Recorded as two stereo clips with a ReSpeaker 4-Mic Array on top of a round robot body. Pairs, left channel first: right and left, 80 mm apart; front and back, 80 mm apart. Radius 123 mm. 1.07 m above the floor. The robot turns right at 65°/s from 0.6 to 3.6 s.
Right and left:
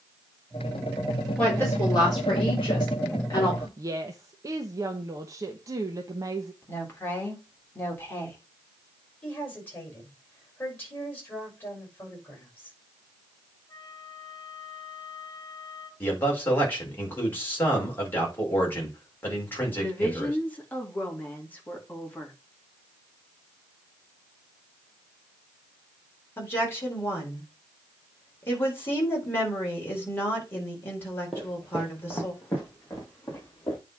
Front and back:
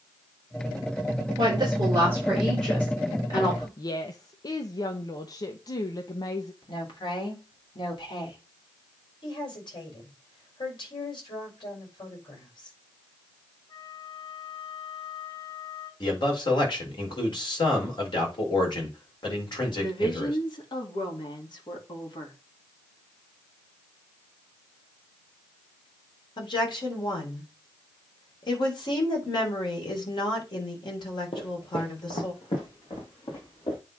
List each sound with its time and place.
1.4 s a woman speaking: 165° right, 5 m; by 3.7 s 20° right, 5 m
3.8 s a woman speaking: 40° left, 0.9 m
6.6 s a woman speaking: 25° right, 3 m
9.2 s a woman speaking: 25° right, 6 m
13.7 s a flute: 20° right, 6 m
16.0 s a man speaking: 25° right, 4 m
19.8 s a woman speaking: 20° right, 2.5 m
26.4 s a woman speaking: 25° right, 4 m
31.3 s footsteps: 5° right, 2.0 m; by 33.8 s 25° right, 5.5 m